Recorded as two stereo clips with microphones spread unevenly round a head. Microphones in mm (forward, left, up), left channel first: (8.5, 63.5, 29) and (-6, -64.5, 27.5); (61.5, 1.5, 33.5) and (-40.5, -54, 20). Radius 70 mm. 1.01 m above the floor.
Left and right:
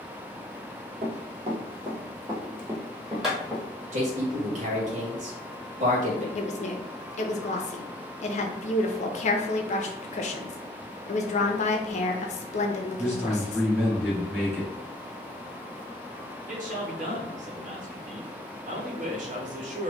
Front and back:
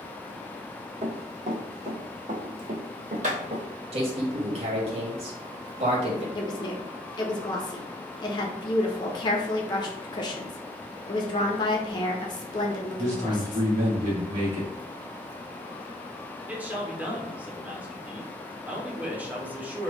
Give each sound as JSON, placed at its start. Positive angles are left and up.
{"t": 1.0, "sound": "running footsteps", "azimuth_deg": -130, "distance_m": 1.7}
{"t": 3.9, "sound": "a man speaking", "azimuth_deg": -125, "distance_m": 1.8}
{"t": 6.3, "sound": "a woman speaking", "azimuth_deg": 80, "distance_m": 0.9}
{"t": 13.0, "sound": "a man speaking", "azimuth_deg": 170, "distance_m": 1.5}
{"t": 16.5, "sound": "a man speaking", "azimuth_deg": -75, "distance_m": 1.4}